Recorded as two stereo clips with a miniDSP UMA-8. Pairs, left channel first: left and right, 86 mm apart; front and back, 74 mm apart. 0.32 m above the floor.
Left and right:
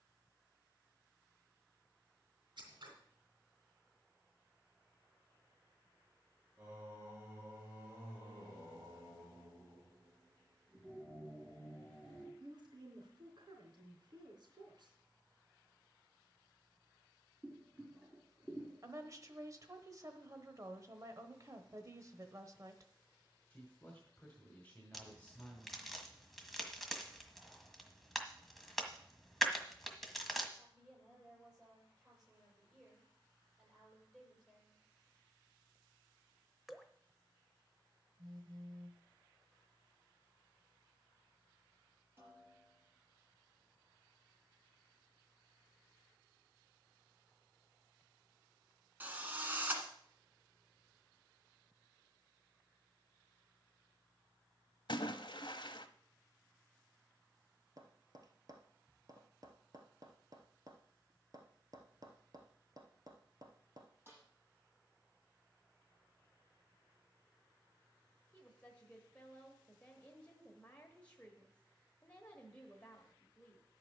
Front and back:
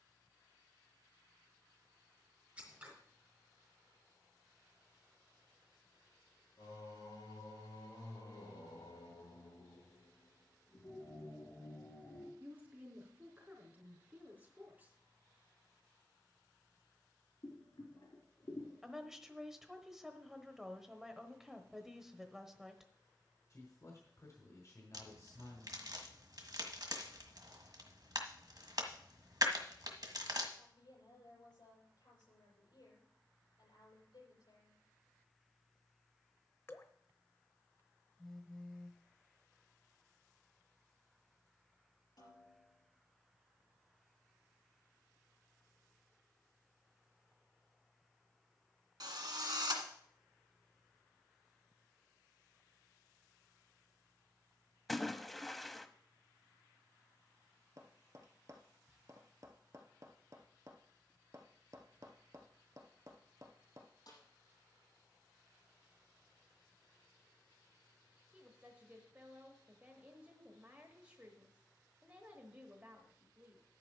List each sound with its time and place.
2.6 s scissors: 110° right, 3.5 m
6.6 s singing: 20° right, 6.5 m
12.4 s a woman speaking: 115° right, 3.5 m
17.4 s boiling: 10° right, 4.5 m
18.8 s a woman speaking: 100° right, 1.1 m
23.5 s a man speaking: 25° left, 1.9 m
24.9 s a crack: straight behind, 1.5 m
30.6 s a woman speaking: 5° right, 7.5 m
36.7 s dripping: straight ahead, 0.9 m
38.2 s a phone buzzing: 85° right, 1.0 m
42.2 s a snare drum: 25° right, 4.5 m
49.0 s a drill: 155° right, 1.8 m
54.9 s a splash: 90° left, 0.7 m
57.8 s tapping: 135° right, 1.5 m
64.1 s a snare drum: 25° right, 7.5 m
68.3 s a woman speaking: 145° left, 1.5 m